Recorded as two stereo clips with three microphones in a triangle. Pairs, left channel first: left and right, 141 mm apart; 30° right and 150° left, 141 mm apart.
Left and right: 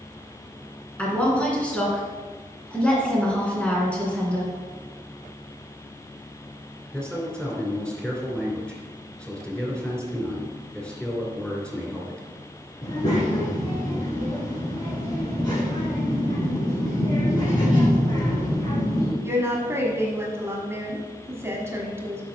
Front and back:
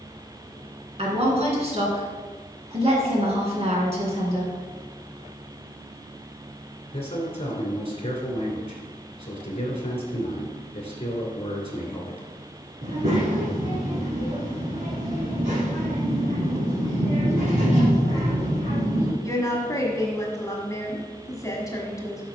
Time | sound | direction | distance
1.0 | a woman speaking | 170° left | 2.5 m
6.9 | a man speaking | 10° left | 2.5 m
12.8 | a child speaking | 145° left | 2 m
19.2 | a woman speaking | 50° right | 1.4 m